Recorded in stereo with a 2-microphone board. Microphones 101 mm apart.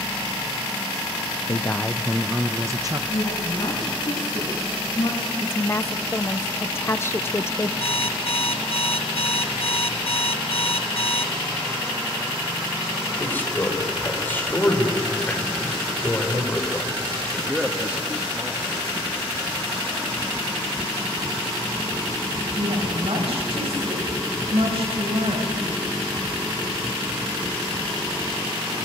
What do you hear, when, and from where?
1.5 s a man speaking: 35° left (ahead or behind), 0.6 m; by 3.0 s 40° right (ahead or behind), 0.7 m
3.1 s a woman speaking: 45° left (ahead or behind), 8 m
5.4 s a woman speaking: 25° left (ahead or behind), 0.7 m
7.8 s an alarm clock: 65° left (ahead or behind), 1.0 m
13.2 s a man speaking: 20° left (ahead or behind), 5 m
17.5 s a man speaking: 10° right (ahead or behind), 1.8 m
22.6 s a woman speaking: 80° right, 7 m